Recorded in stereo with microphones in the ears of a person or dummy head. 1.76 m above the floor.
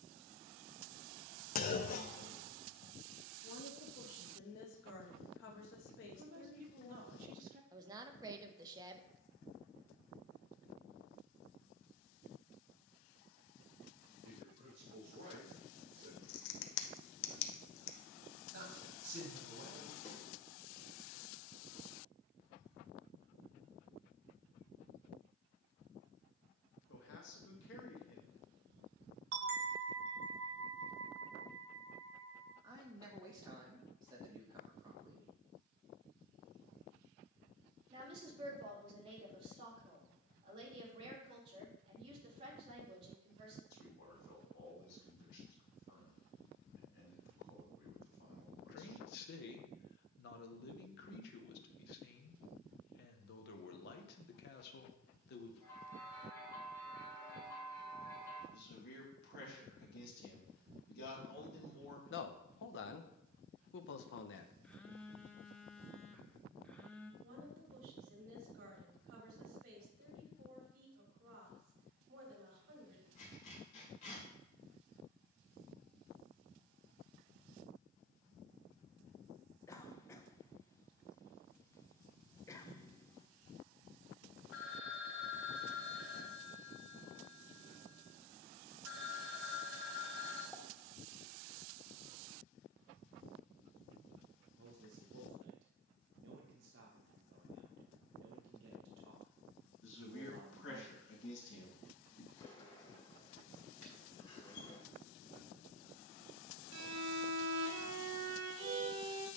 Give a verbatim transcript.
One of the bushes in this garden covers a space that most people know. I was not afraid of the shed. If your principle's right, then not sin away. Kohasebu carried him. I never waste time, said the newcomer promptly. Now Missus Bergwald was a native of Stockholm, a lady of rare culture, and used the French language in conversing. Sweetwater felt all his convictions confirmed, and ended the colloquy with the final question. Strange to say, not a living creature was to be seen, and though there were lights in the castle, there was severe pressure against him. God only did more. No, hold on. We'll postpone that. One of the bushes in this garden covers a space thirty-four feet across, more than a hundred. This is Wolfnight. No one can stop him from going out. No one can get him to talk. The severe pressure against him.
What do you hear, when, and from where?
1.6 s a clunk: 50° left (ahead or behind), 0.5 m
3.4 s a woman speaking: 65° left (ahead or behind), 1.1 m
6.2 s a woman speaking: 55° right (ahead or behind), 1.4 m
7.7 s a woman speaking: 25° right (ahead or behind), 0.7 m
14.2 s a man speaking: 50° right (ahead or behind), 3 m
16.2 s a crack: 75° left (ahead or behind), 0.9 m
18.5 s a man speaking: 60° right (ahead or behind), 2.5 m
20.1 s a snare drum: 40° left (ahead or behind), 2.5 m
26.9 s a man speaking: 75° left (ahead or behind), 1.7 m
29.3 s a bell: 70° right (ahead or behind), 0.7 m
32.6 s a man speaking: 25° right (ahead or behind), 1.5 m
37.9 s a woman speaking: 30° right (ahead or behind), 2.5 m
43.7 s a man speaking: 60° left (ahead or behind), 4 m
48.7 s a man speaking: 60° left (ahead or behind), 1.1 m
55.6 s a bell: 15° left (ahead or behind), 4 m
58.5 s a man speaking: 60° left (ahead or behind), 2.5 m
62.1 s a man speaking: 65° left (ahead or behind), 0.7 m
64.6 s a phone buzzing: 10° left (ahead or behind), 0.6 m
67.2 s a woman speaking: 60° right (ahead or behind), 3 m
73.2 s a zipper: 40° left (ahead or behind), 3 m
79.7 s a cough: 15° left (ahead or behind), 0.8 m
84.5 s a phone ringing: 65° left (ahead or behind), 2.0 m
90.5 s a pop: 5° left (ahead or behind), 0.7 m
94.6 s a man speaking: 70° right (ahead or behind), 1.0 m
99.8 s a man speaking: 75° left (ahead or behind), 3 m
102.4 s a sliding door: 35° left (ahead or behind), 2 m
103.8 s a snare drum: 45° left (ahead or behind), 1.9 m
106.7 s a violin: 85° right, 1.0 m